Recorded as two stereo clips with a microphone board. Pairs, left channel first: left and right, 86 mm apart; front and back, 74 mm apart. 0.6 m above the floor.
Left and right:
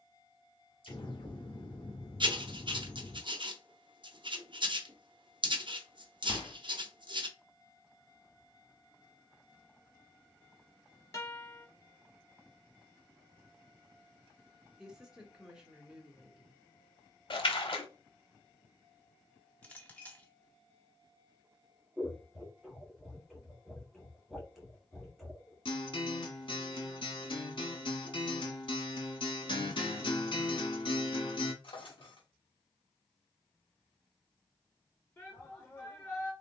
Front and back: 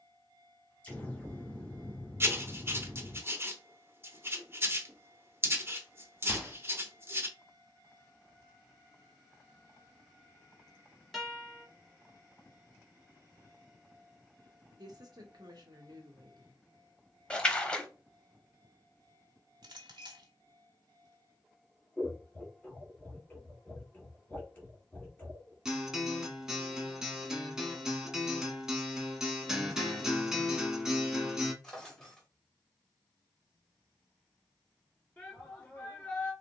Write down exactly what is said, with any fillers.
The assistant commissioner knew the lady.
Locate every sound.
0.8 s an explosion: 70° left, 1.4 m
2.2 s writing: 120° right, 0.6 m
6.3 s a microwave: 80° left, 2 m
11.1 s a guitar: 85° left, 1.3 m
14.8 s a woman speaking: 170° right, 1.2 m
17.3 s a splash: 75° left, 0.8 m
19.6 s a clink: 165° left, 1.0 m
22.0 s scissors: 5° left, 1.3 m
25.6 s a guitar: 100° left, 0.9 m
31.6 s a drawer: 85° left, 1.8 m
35.2 s a shout: 60° left, 1.0 m